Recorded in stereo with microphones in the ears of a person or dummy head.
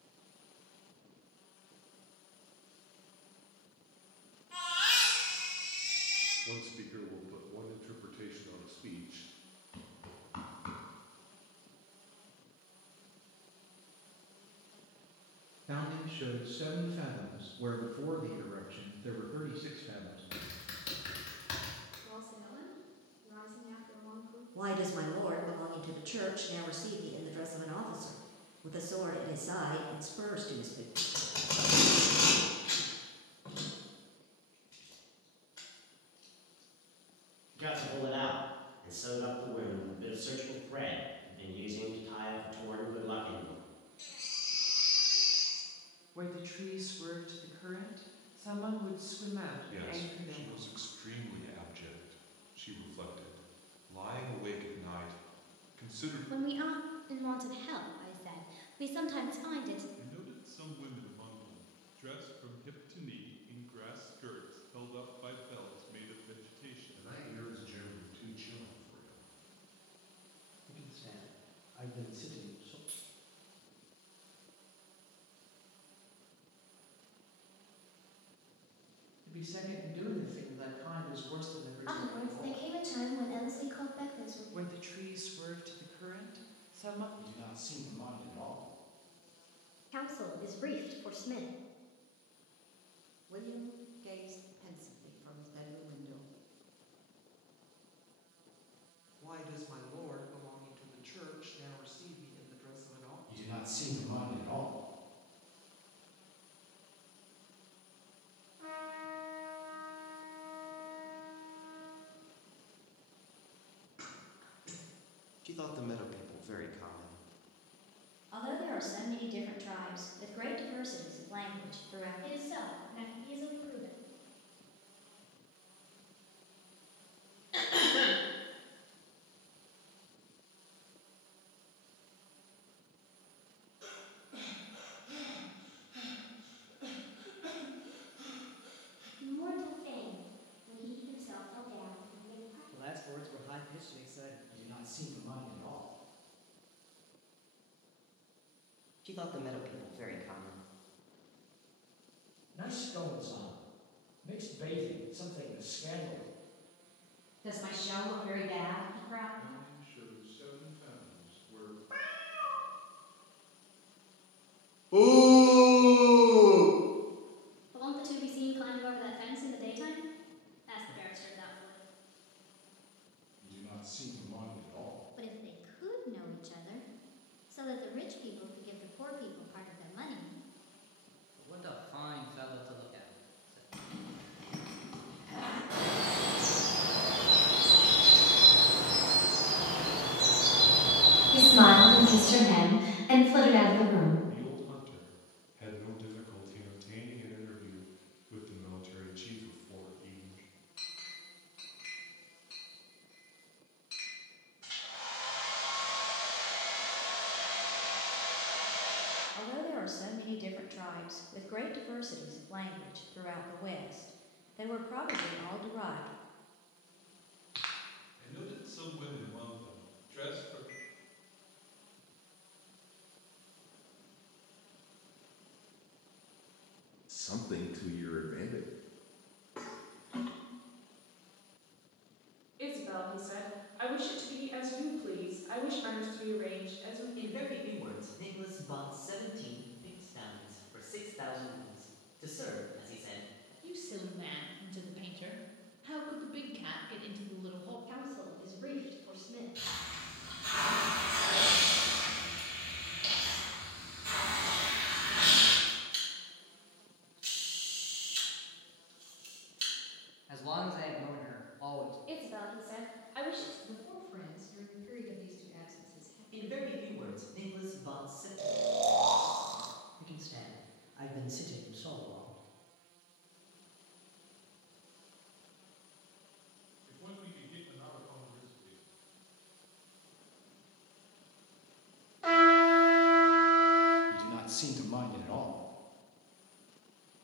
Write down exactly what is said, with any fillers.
One speaker will put one interpretation on a speech. Counting showed seven fathoms, where before the eruption there were thirty-six fathoms. Well, Ellen, rising after a long group. Why does my lord, belonging to the church, now receive me in the dress of an officer, with a sword at his side and spurs to his boot? Got to pull it out and sewed up the wound with a bit of surgical thread I've been using to tie up a torn good-luck animal. Where the trees swerved to the current, someone would swim out and yes, anchor them. She was extremely abject, she reflected, lying awake at night, considered... When we are in want of help, I said, we sometimes find it. I noted some women among them, dressed from hip to knee in grass skirts held up by belts made of vegetation. The night air is generally too chill for you. You can stand. I've been sitting so... To be second in doing a thing of that kind was worse than ever. Afterwards, there came a time when Elsie called breakfast. When the trees swerved to the current, someone... You do not seem to mind at all. Counsel is briefed for Smith. William gazed pensively from his bedroom window. Why does my lord, belonging to the church, now receive me in the dress of an officer? You do not seem to mind at all. She thought the meadow people very common. Although there are so many different tribes, with great diversities of language throughout, it is so, and I can easily prove it. Mortal thing, when he himself fell down and began crying. The last words were high-pitched and excited. You do not seem to mind at all. She thought the meadow people very common. Nice stones on. Mixed bathing, something of scandal. Does my show look very bad? He cried. Mine shows seven fathoms where... Ooh! But won't the two be seen climbing over that fence in the daytime? Ask the barrister doubtfully. You do not seem to mind at all. But if they could know each other, so that the rich people could give the poor people part of their money. But what a fine fellow to look at. He smiled and kissed her hand and fluttered out of the room. The old hunter had no difficulty in obtaining an interview with the military chief of Fort Eaton. Although there are so many different tribes, with great diversities of language throughout the West, they were probably all derived. I noted some women among them, dressed for... Something to your advantage. Isabel, he said, I wish it to be as you please. I wish matters to be arranged as we... In very few words, Nicholas bought seventeen big stallions for six thousand pounds to serve, as he said. You silly man, into the painter. How could the big cat get into the little hole? Counsel is briefed for Smith. As long as I have known her, always. Isabel, he said, I wish it to the four friends during the period of these two absences. In very few words, Nicholas bought seven. You can stand. I've been sitting so long. If only we could get another conversation. You do not seem to mind it at all.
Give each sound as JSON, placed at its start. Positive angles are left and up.
{"t": 4.5, "sound": "a baby crying", "side_deg": 0, "distance_m": 2.5}
{"t": 6.5, "sound": "a man speaking", "side_deg": -40, "distance_m": 0.5}
{"t": 9.7, "sound": "knocking", "side_deg": 30, "distance_m": 1.8}
{"t": 15.7, "sound": "a man speaking", "side_deg": -60, "distance_m": 0.7}
{"t": 20.3, "sound": "typing on a keyboard", "side_deg": 30, "distance_m": 1.0}
{"t": 22.0, "sound": "a woman speaking", "side_deg": -60, "distance_m": 2.5}
{"t": 24.6, "sound": "a woman speaking", "side_deg": -80, "distance_m": 0.7}
{"t": 30.9, "sound": "tape being pulled", "side_deg": 20, "distance_m": 1.5}
{"t": 37.5, "sound": "a man speaking", "side_deg": -80, "distance_m": 2.0}
{"t": 44.0, "sound": "a baby crying", "side_deg": 15, "distance_m": 1.2}
{"t": 46.1, "sound": "a woman speaking", "side_deg": -15, "distance_m": 1.0}
{"t": 49.7, "sound": "a man speaking", "side_deg": -60, "distance_m": 1.0}
{"t": 56.3, "sound": "a woman speaking", "side_deg": -60, "distance_m": 0.8}
{"t": 60.0, "sound": "a man speaking", "side_deg": -45, "distance_m": 0.6}
{"t": 67.0, "sound": "a man speaking", "side_deg": -75, "distance_m": 2.0}
{"t": 70.7, "sound": "a man speaking", "side_deg": 0, "distance_m": 0.9}
{"t": 72.9, "sound": "keys jangling", "side_deg": -25, "distance_m": 1.1}
{"t": 79.3, "sound": "a woman speaking", "side_deg": -35, "distance_m": 1.4}
{"t": 81.9, "sound": "a woman speaking", "side_deg": 10, "distance_m": 1.6}
{"t": 84.5, "sound": "a woman speaking", "side_deg": -40, "distance_m": 0.6}
{"t": 87.2, "sound": "a man speaking", "side_deg": 20, "distance_m": 1.8}
{"t": 89.9, "sound": "a woman speaking", "side_deg": 50, "distance_m": 0.7}
{"t": 93.3, "sound": "a woman speaking", "side_deg": -70, "distance_m": 0.7}
{"t": 99.2, "sound": "a woman speaking", "side_deg": 0, "distance_m": 1.4}
{"t": 103.3, "sound": "a man speaking", "side_deg": -80, "distance_m": 2.5}
{"t": 108.6, "sound": "a trumpet", "side_deg": -45, "distance_m": 1.6}
{"t": 114.0, "sound": "a thud", "side_deg": -50, "distance_m": 3.0}
{"t": 115.5, "sound": "a man speaking", "side_deg": 70, "distance_m": 0.8}
{"t": 118.3, "sound": "a woman speaking", "side_deg": -25, "distance_m": 1.9}
{"t": 122.2, "sound": "a woman speaking", "side_deg": 40, "distance_m": 1.8}
{"t": 127.5, "sound": "throat clearing", "side_deg": 20, "distance_m": 0.9}
{"t": 133.8, "sound": "breathing", "side_deg": -80, "distance_m": 2.5}
{"t": 139.2, "sound": "a woman speaking", "side_deg": -70, "distance_m": 2.5}
{"t": 142.7, "sound": "a man speaking", "side_deg": -30, "distance_m": 0.6}
{"t": 144.5, "sound": "a man speaking", "side_deg": -80, "distance_m": 1.8}
{"t": 149.1, "sound": "a man speaking", "side_deg": -5, "distance_m": 1.2}
{"t": 152.5, "sound": "a man speaking", "side_deg": 25, "distance_m": 1.6}
{"t": 157.4, "sound": "a woman speaking", "side_deg": -35, "distance_m": 1.9}
{"t": 159.4, "sound": "a man speaking", "side_deg": -55, "distance_m": 2.5}
{"t": 161.9, "sound": "a cat meowing", "side_deg": -15, "distance_m": 1.7}
{"t": 164.9, "sound": "a shout", "side_deg": 30, "distance_m": 0.6}
{"t": 167.7, "sound": "a woman speaking", "side_deg": 60, "distance_m": 1.0}
{"t": 173.4, "sound": "a man speaking", "side_deg": -30, "distance_m": 1.7}
{"t": 175.2, "sound": "a woman speaking", "side_deg": 80, "distance_m": 0.9}
{"t": 181.4, "sound": "a man speaking", "side_deg": -55, "distance_m": 1.0}
{"t": 183.7, "sound": "a zipper", "side_deg": -5, "distance_m": 2.0}
{"t": 185.7, "sound": "a bird", "side_deg": -40, "distance_m": 1.0}
{"t": 191.3, "sound": "a woman speaking", "side_deg": 45, "distance_m": 1.6}
{"t": 194.3, "sound": "a man speaking", "side_deg": 40, "distance_m": 1.5}
{"t": 200.8, "sound": "a clink", "side_deg": 20, "distance_m": 0.8}
{"t": 204.6, "sound": "a hair dryer", "side_deg": -55, "distance_m": 2.5}
{"t": 209.3, "sound": "a woman speaking", "side_deg": 10, "distance_m": 0.9}
{"t": 215.1, "sound": "a pop", "side_deg": -25, "distance_m": 0.6}
{"t": 218.2, "sound": "a man speaking", "side_deg": 15, "distance_m": 2.0}
{"t": 220.7, "sound": "a microwave", "side_deg": 10, "distance_m": 0.6}
{"t": 227.1, "sound": "a man speaking", "side_deg": 55, "distance_m": 0.5}
{"t": 229.6, "sound": "a toilet flushing", "side_deg": 5, "distance_m": 0.5}
{"t": 232.6, "sound": "a woman speaking", "side_deg": -25, "distance_m": 1.6}
{"t": 237.2, "sound": "a man speaking", "side_deg": 25, "distance_m": 1.5}
{"t": 243.6, "sound": "a woman speaking", "side_deg": -35, "distance_m": 1.2}
{"t": 247.9, "sound": "a woman speaking", "side_deg": -60, "distance_m": 2.5}
{"t": 249.6, "sound": "a hiss", "side_deg": -55, "distance_m": 2.0}
{"t": 255.7, "sound": "a camera shutter", "side_deg": -55, "distance_m": 2.5}
{"t": 260.3, "sound": "a man speaking", "side_deg": 60, "distance_m": 1.2}
{"t": 262.1, "sound": "a woman speaking", "side_deg": -10, "distance_m": 0.9}
{"t": 263.6, "sound": "a woman speaking", "side_deg": 45, "distance_m": 1.8}
{"t": 266.3, "sound": "a man speaking", "side_deg": -60, "distance_m": 2.0}
{"t": 268.4, "sound": "snoring", "side_deg": -65, "distance_m": 0.6}
{"t": 270.0, "sound": "a man speaking", "side_deg": -65, "distance_m": 1.2}
{"t": 276.9, "sound": "a man speaking", "side_deg": -65, "distance_m": 2.5}
{"t": 282.2, "sound": "a trumpet", "side_deg": -5, "distance_m": 1.7}
{"t": 284.1, "sound": "a man speaking", "side_deg": 55, "distance_m": 0.8}